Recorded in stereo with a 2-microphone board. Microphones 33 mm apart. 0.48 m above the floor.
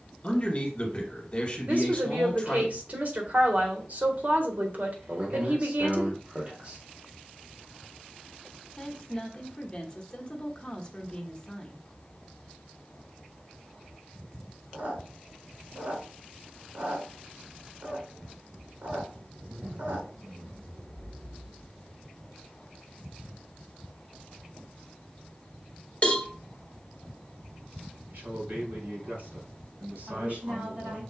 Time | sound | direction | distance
0.2 | a man speaking | 40° left (ahead or behind) | 1.9 m
1.7 | a woman speaking | 50° right (ahead or behind) | 1.4 m
5.1 | a man speaking | 45° right (ahead or behind) | 1.2 m
8.8 | a woman speaking | 25° left (ahead or behind) | 1.2 m
14.7 | a squeak | 50° right (ahead or behind) | 2.5 m
19.3 | a zipper | 80° right | 2.5 m
26.0 | a cowbell | 35° left (ahead or behind) | 1.5 m
28.1 | a man speaking | 55° right (ahead or behind) | 3.5 m
30.1 | a woman speaking | 50° right (ahead or behind) | 3.5 m